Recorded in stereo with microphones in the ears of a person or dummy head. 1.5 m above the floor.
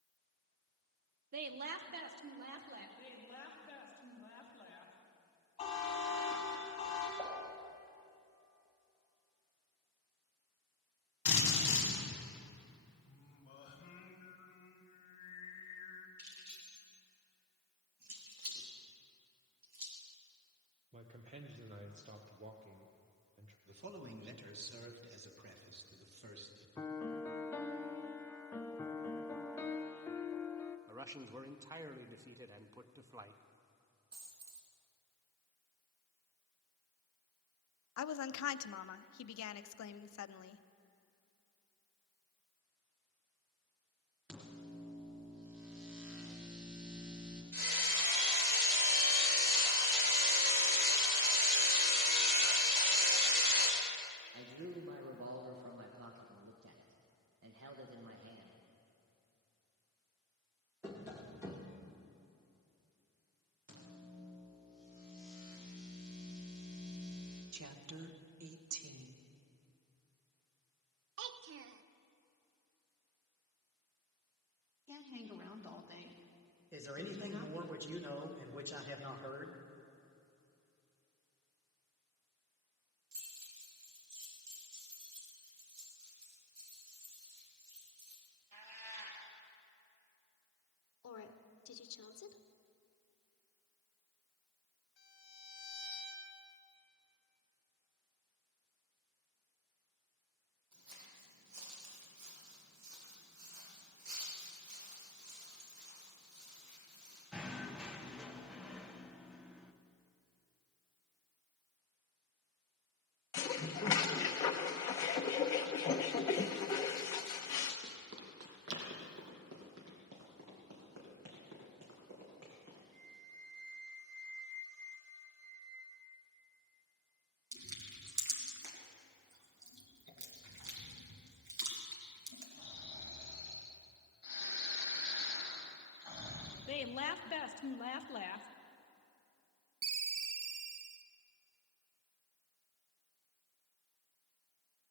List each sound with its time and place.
1.3 s a woman speaking: 50° right (ahead or behind), 0.6 m
3.0 s a woman speaking: 10° left (ahead or behind), 3 m
5.6 s a buzzer: 35° left (ahead or behind), 6.5 m
7.2 s a pop: 20° left (ahead or behind), 4.5 m
11.2 s a drill: 10° right (ahead or behind), 3.5 m
13.0 s singing: 30° left (ahead or behind), 1.6 m
16.2 s keys jangling: 45° right (ahead or behind), 1.7 m
20.9 s a man speaking: 40° right (ahead or behind), 0.8 m
23.7 s a man speaking: 55° right (ahead or behind), 1.4 m
26.8 s a piano: 10° left (ahead or behind), 0.5 m
30.9 s a man speaking: 15° right (ahead or behind), 0.6 m
34.1 s a dropped coin: 50° right (ahead or behind), 2.5 m
38.0 s a woman speaking: 80° left, 0.5 m
44.3 s a microwave: 15° right (ahead or behind), 3 m
47.5 s hammering: 45° right (ahead or behind), 2 m
54.3 s a man speaking: 65° right (ahead or behind), 1.1 m
60.8 s tapping: 5° right (ahead or behind), 1.1 m
63.7 s a microwave: 50° right (ahead or behind), 6 m
67.5 s a woman speaking: 75° right (ahead or behind), 1.3 m
71.2 s a child speaking: 60° right (ahead or behind), 0.6 m
74.9 s a woman speaking: 15° right (ahead or behind), 1.6 m
76.7 s a man speaking: 15° right (ahead or behind), 1.4 m
83.1 s keys jangling: 75° right (ahead or behind), 5.5 m
88.5 s a cat meowing: 35° right (ahead or behind), 2.5 m
91.0 s a woman speaking: 75° left (ahead or behind), 0.7 m
95.0 s a violin: 40° left (ahead or behind), 1.8 m
100.7 s footsteps: 60° right (ahead or behind), 3.5 m; by 107.2 s 80° right, 8 m
107.3 s knocking: 5° right (ahead or behind), 0.8 m
113.3 s dishes clattering: 20° left (ahead or behind), 0.8 m
117.8 s running footsteps: 50° right (ahead or behind), 2.5 m; by 122.8 s 75° right (ahead or behind), 6 m
122.9 s a flute: 55° right (ahead or behind), 5.5 m
127.5 s crushing: 55° right (ahead or behind), 2.5 m
132.5 s snoring: 20° right (ahead or behind), 4 m
136.7 s a woman speaking: 40° left (ahead or behind), 0.6 m
139.8 s a ringtone: 30° right (ahead or behind), 0.5 m